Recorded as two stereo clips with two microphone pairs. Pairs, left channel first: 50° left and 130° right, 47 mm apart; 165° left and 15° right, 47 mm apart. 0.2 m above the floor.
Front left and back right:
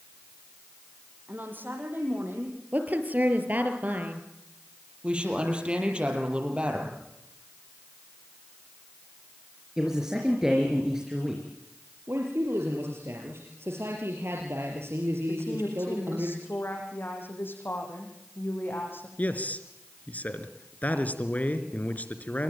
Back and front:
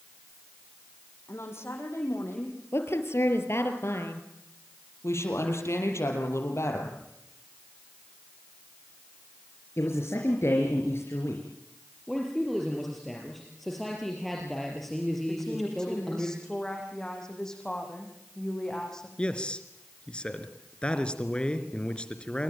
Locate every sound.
1.3 s a woman speaking: 175° right, 7.5 m; by 2.6 s 165° right, 8 m
2.7 s a woman speaking: straight behind, 4.5 m
5.0 s a woman speaking: 165° left, 6.5 m
9.8 s a man speaking: 155° left, 4 m
12.1 s a man speaking: 110° right, 4.5 m
15.3 s a woman speaking: 85° left, 8 m
19.2 s a man speaking: 100° left, 3 m